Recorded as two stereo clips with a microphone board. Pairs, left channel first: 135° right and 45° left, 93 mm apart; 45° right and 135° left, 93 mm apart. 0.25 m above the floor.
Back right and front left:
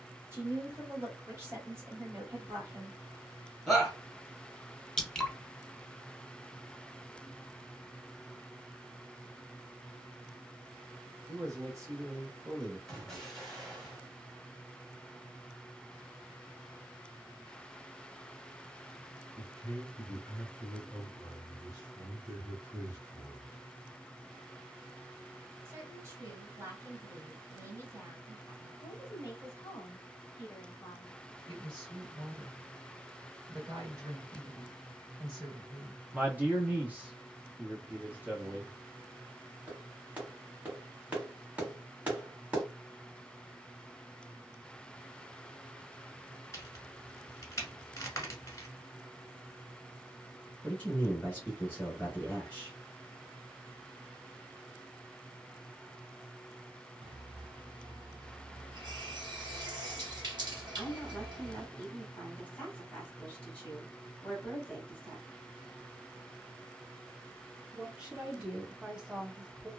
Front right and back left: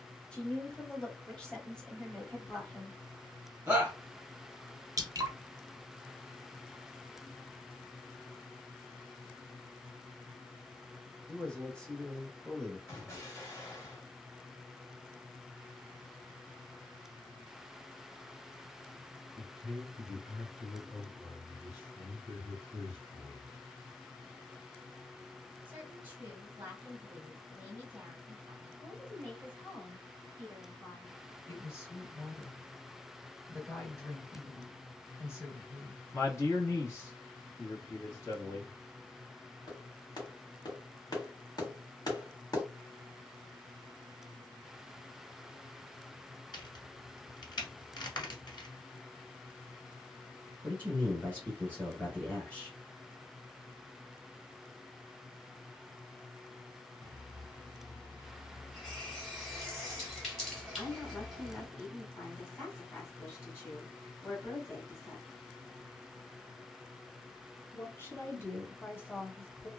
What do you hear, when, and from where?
0.3 s a woman speaking: 25° left, 1.4 m
3.7 s a shout: 140° left, 1.5 m
5.0 s dripping: 145° left, 0.6 m
11.3 s a man speaking: 30° left, 1.2 m
12.9 s an explosion: 55° right, 1.2 m
19.4 s a man speaking: 95° right, 1.3 m
25.6 s a woman speaking: 80° left, 1.3 m
28.8 s a woman speaking: 105° right, 1.1 m
31.5 s a woman speaking: 15° left, 1.4 m
36.1 s a man speaking: 15° right, 1.1 m
39.7 s a clap: 25° right, 1.4 m
46.5 s a crack: 80° right, 1.1 m
50.6 s a man speaking: 90° right, 1.1 m
57.0 s a running tap: 45° left, 1.3 m
60.8 s a woman speaking: 75° right, 1.4 m
67.7 s a woman speaking: 20° right, 1.5 m